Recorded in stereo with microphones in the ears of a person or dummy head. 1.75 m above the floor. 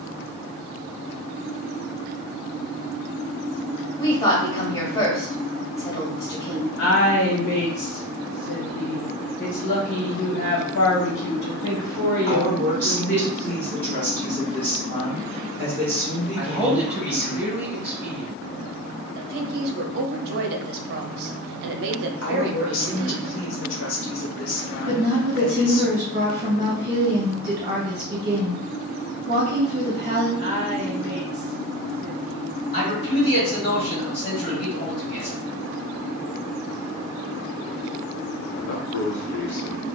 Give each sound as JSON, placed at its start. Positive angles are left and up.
{"t": 4.0, "sound": "a woman speaking", "side_deg": 20, "distance_m": 1.2}
{"t": 6.8, "sound": "a woman speaking", "side_deg": 60, "distance_m": 1.0}
{"t": 12.3, "sound": "a woman speaking", "side_deg": 10, "distance_m": 1.3}
{"t": 16.4, "sound": "a man speaking", "side_deg": -10, "distance_m": 1.2}
{"t": 19.1, "sound": "a woman speaking", "side_deg": -60, "distance_m": 0.6}
{"t": 22.2, "sound": "a woman speaking", "side_deg": 65, "distance_m": 1.0}
{"t": 24.9, "sound": "a woman speaking", "side_deg": -30, "distance_m": 1.4}
{"t": 30.4, "sound": "a woman speaking", "side_deg": -30, "distance_m": 1.4}
{"t": 32.7, "sound": "a man speaking", "side_deg": 35, "distance_m": 1.6}
{"t": 38.5, "sound": "a man speaking", "side_deg": 65, "distance_m": 0.8}